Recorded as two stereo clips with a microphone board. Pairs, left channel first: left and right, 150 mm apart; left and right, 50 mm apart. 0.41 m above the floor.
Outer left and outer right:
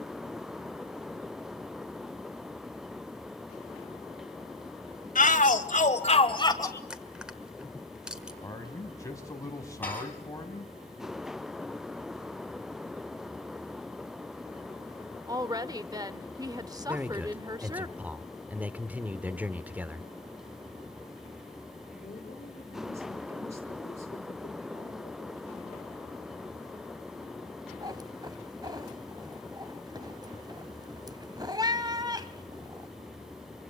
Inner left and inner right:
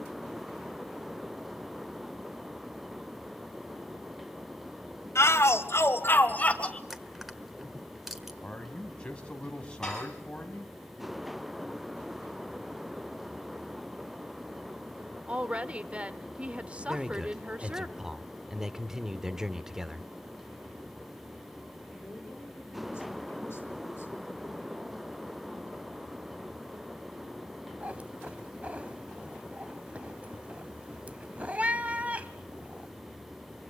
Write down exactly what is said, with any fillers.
Ow! Ow! Ow! Ow! Are you just a little sorry for me? Already, then, he had suffered Very good, in her answered service. Paul, and they continued their journey together.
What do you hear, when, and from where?
5.2 s a shout: 65° left (ahead or behind), 2 m; by 6.8 s 20° left (ahead or behind), 1.9 m
6.9 s crushing: 5° right (ahead or behind), 1.8 m
8.4 s a man speaking: 20° left (ahead or behind), 2.5 m
9.8 s dishes clattering: 10° left (ahead or behind), 7 m
15.3 s a woman speaking: 25° right (ahead or behind), 1.0 m
16.9 s a man speaking: 10° right (ahead or behind), 1.0 m
21.9 s a woman speaking: 45° left (ahead or behind), 8 m
27.8 s a cat meowing: 30° right (ahead or behind), 1.4 m